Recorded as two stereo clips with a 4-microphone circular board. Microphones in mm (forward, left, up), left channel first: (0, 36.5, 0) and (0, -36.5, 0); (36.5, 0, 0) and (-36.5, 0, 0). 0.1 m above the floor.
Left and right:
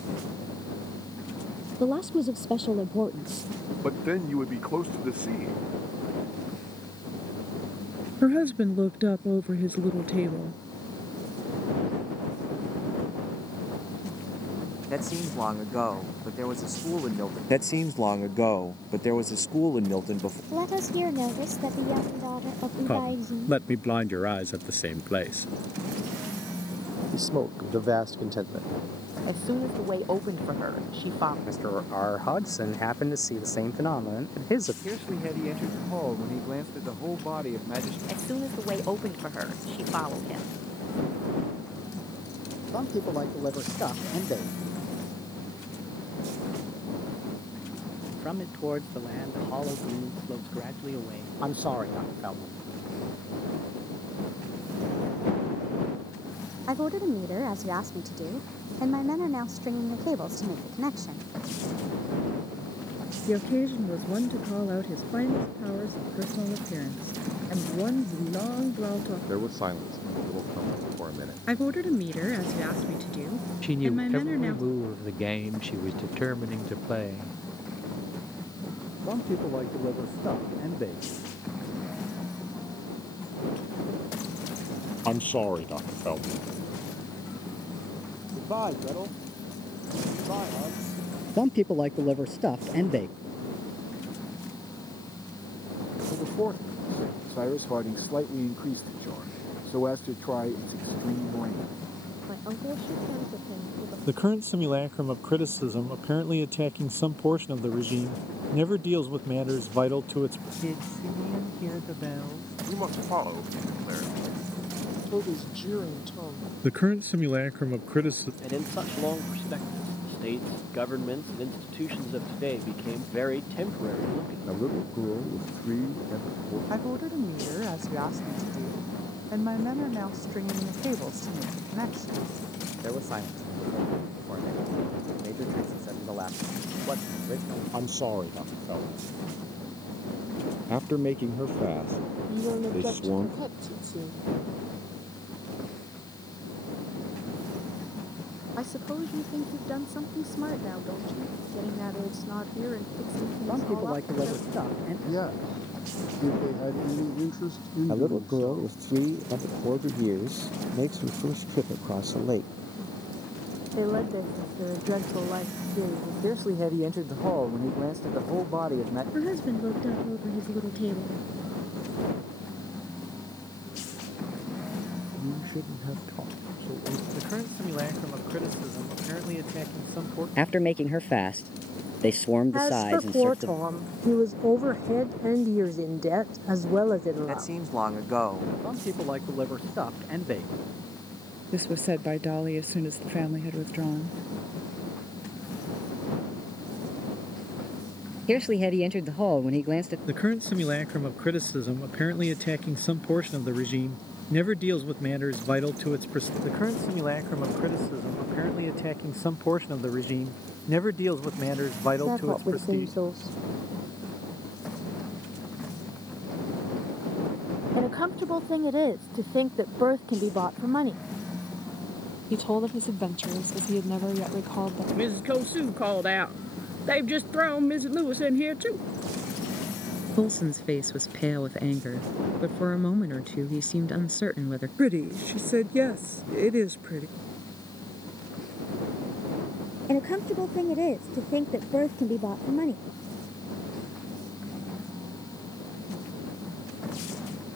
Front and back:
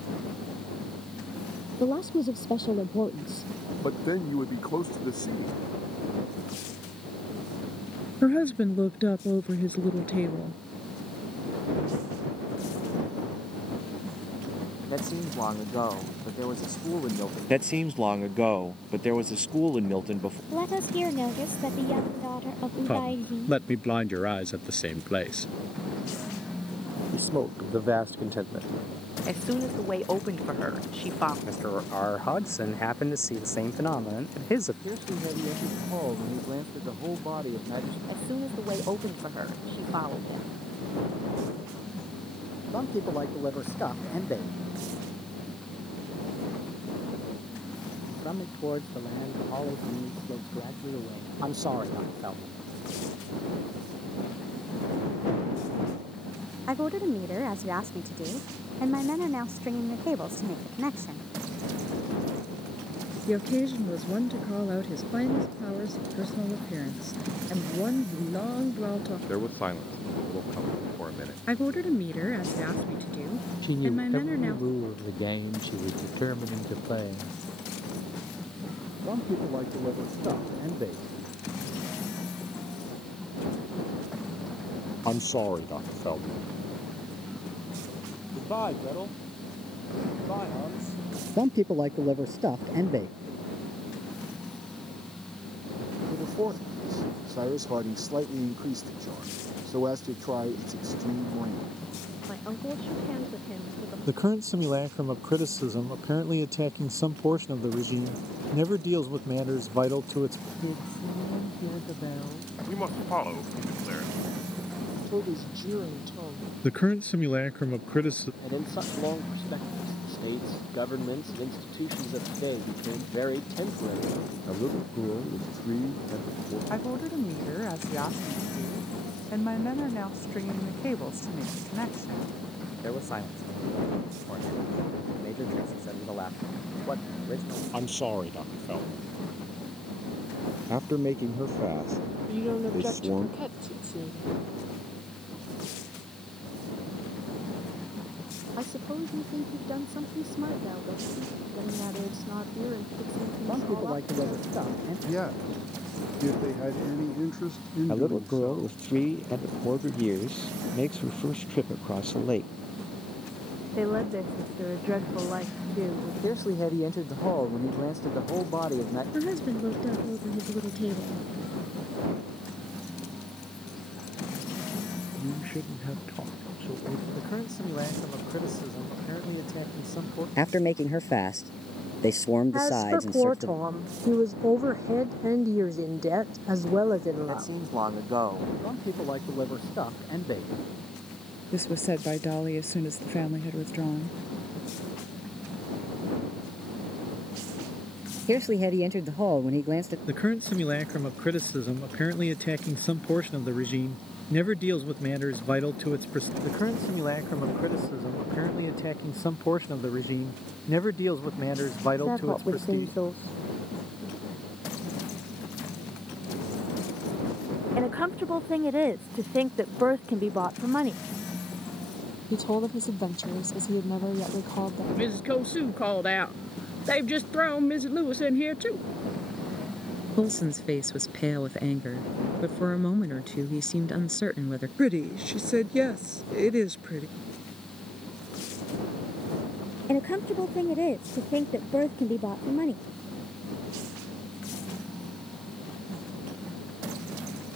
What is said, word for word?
The last was of special importance. But then you would be close to the sea. Her husband looked up over his little table. That seems long ago, but there was a school in Milton. That seems long ago, but there was a school in Milton before. Let us here notice that the young daughter of Udaiji... Let me blind your eyes at the same place. He smoked with a vast contentment. As soon as the way opened for her, she followed. Mister R. Hodgson happened to see the same phenomenon, and his... Scarcely had he entered the hall when he glanced at the whole body of Magistrate. As soon as the way opened for her, she followed him. Some people like the liver stuffed and baked. From it towards the land, the hollow green slopes gradually away. I'm sorry, Doctor Feldman. I've ordered a meter, as you asked me to do, and my men are now stringing the cables to make the connection. The occasion was one to call out his finest powers of personal appearance, and one's long dwelt. There was silence and a little comfort for a minute. I've ordered a meter, as you asked me to do, she knew and my men are now... move of the game she was determining to play. Some people like to liver stuffed and baked. I'm sorry, Doctor Feldman. Goodbye, Gretel. Goodbye, Hans. Some people like the liver stuffed and baked. For the fourth piece, Cyrus Harding slightly increased the charm, so as to try its extreme range. My uncle shook hands with him with a... The current simulacrum of criticism, apparently attacking some portion of the regime, never deals with matters vital to its... Did Simeon hear the bell? We must follow, he declared. The current simulacrum of criticism... And in such long perspectives, the states, governments, and institutions of today became very temporary looking. A little girl with three and four... I've ordered a meter, as you asked me to do, and my men are now stringing the cables to make the connection. There was silence for a minute. Major Tracy said with a laugh, what original... I'm sorry, Doctor Feldman. After making her fast, you don't they swung... I suppose you think you've done something smart now, don't you? Getting that old snot here and fixing things all up. Some people like the leather stuff. And yeah. If they had any interest in a little girl with three and a quarter years makes her first trip across a lake. They led their sister a dreadful life, too. Scarcely had he entered the hall when he glanced at the whole body of Matt. Her husband looked up over his little table. You shouldn't have talked. The current simulacrum of criticism apparently attacking some port... After making her fast, they swarmed the as sides in search of... As for poor Tom, he was over head and ears in debt as well as in love. That seems long ago. Some people like the liver stuffed and baked. This was said by Dolly as soon as the family had withdrawn. Scarcely had he entered the hall when he glanced at... The current simulacrum of criticism apparently attacking some portion of the regime never deals with matters vital to its... The current simulacrum of criticism, apparently attacking some portion of the regime, never deals with matters vital That's to its prestige. And a comfortable thing it is to think that birth can be bought for money. He told of his adventures as he had never yet recalled them. Missus Kosu called out, "They've just thrown Missus Lewis in here too." Coulson's face was pale with anger, but for a moment or two he seemed uncertain whether... Pretty, she said. Yes, it is pretty. And a comfortable thing it is to think that birth can be bought for money.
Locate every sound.
1.8 s a woman speaking: 10° right
3.8 s a man speaking: 20° right
8.2 s a woman speaking: 50° right
14.9 s a man speaking: straight ahead
17.5 s a man speaking: 110° left
20.5 s a woman speaking: 60° right
22.9 s a man speaking: 65° left
27.1 s a man speaking: 120° right
29.3 s a woman speaking: 85° right
31.4 s a man speaking: 50° left
34.8 s a man speaking: 175° right
38.1 s a woman speaking: straight behind
42.7 s a man speaking: 55° left
48.1 s a man speaking: 5° left
51.4 s a man speaking: 160° right
56.7 s a woman speaking: 125° right
63.3 s a woman speaking: 85° left
69.3 s a man speaking: 65° right
71.5 s a woman speaking: 25° left
73.6 s a man speaking: 5° left
79.1 s a man speaking: 145° left
85.0 s a man speaking: 25° left
88.3 s a man speaking: 50° right
91.4 s a man speaking: 175° right
96.1 s a man speaking: 155° left
102.3 s a woman speaking: 75° right
104.1 s a man speaking: 145° right
110.6 s a woman speaking: 10° left
112.7 s a man speaking: 65° right
115.1 s a woman speaking: 170° left
116.6 s a man speaking: 55° right
118.4 s a man speaking: 20° left
124.5 s a man speaking: 30° left
126.7 s a woman speaking: 55° right
132.8 s a man speaking: 50° right
137.7 s a man speaking: 90° right
140.7 s a man speaking: 145° right
142.3 s a woman speaking: 105° right
148.6 s a woman speaking: straight behind
153.5 s a man speaking: 155° right
155.1 s a man speaking: 80° left
157.9 s a man speaking: 75° right
163.8 s a woman speaking: 110° right
166.2 s a man speaking: 45° right
169.1 s a woman speaking: 65° left
175.1 s a man speaking: 75° right
177.2 s a man speaking: 20° right
180.4 s a man speaking: 25° left
182.5 s a woman speaking: 140° right
187.3 s a man speaking: 170° right
188.6 s a man speaking: 20° right
191.5 s a woman speaking: 40° right
198.3 s a man speaking: 165° right
200.1 s a man speaking: 45° left
206.4 s a man speaking: 40° left
212.0 s a woman speaking: 65° right
217.8 s a woman speaking: 115° right
222.3 s a woman speaking: 20° left
224.9 s a woman speaking: 55° right
230.2 s a woman speaking: 60° left
234.8 s a woman speaking: 110° right
239.9 s a woman speaking: 50° left